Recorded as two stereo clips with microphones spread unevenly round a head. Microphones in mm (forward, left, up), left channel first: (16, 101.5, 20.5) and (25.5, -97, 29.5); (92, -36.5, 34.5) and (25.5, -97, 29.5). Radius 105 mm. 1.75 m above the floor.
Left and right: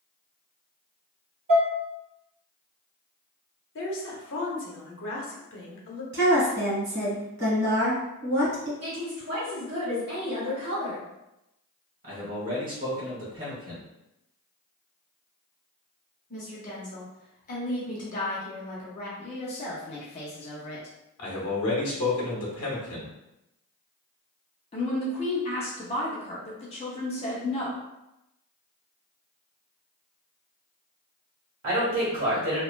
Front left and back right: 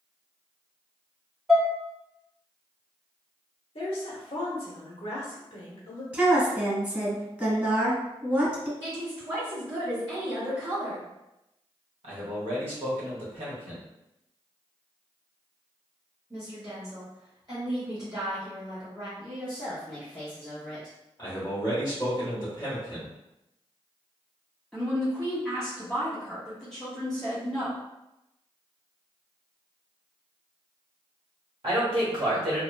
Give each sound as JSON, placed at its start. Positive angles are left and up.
{"t": 1.5, "sound": "dishes clattering", "azimuth_deg": -45, "distance_m": 1.2}
{"t": 3.8, "sound": "a woman speaking", "azimuth_deg": 65, "distance_m": 0.9}
{"t": 6.1, "sound": "a woman speaking", "azimuth_deg": -70, "distance_m": 1.6}
{"t": 8.8, "sound": "a woman speaking", "azimuth_deg": -115, "distance_m": 1.3}
{"t": 12.0, "sound": "a man speaking", "azimuth_deg": -135, "distance_m": 1.2}
{"t": 16.3, "sound": "a woman speaking", "azimuth_deg": 145, "distance_m": 0.9}
{"t": 19.2, "sound": "a woman speaking", "azimuth_deg": 140, "distance_m": 0.5}
{"t": 21.2, "sound": "a man speaking", "azimuth_deg": 115, "distance_m": 1.1}
{"t": 24.7, "sound": "a woman speaking", "azimuth_deg": 115, "distance_m": 0.6}
{"t": 31.6, "sound": "a man speaking", "azimuth_deg": -115, "distance_m": 1.5}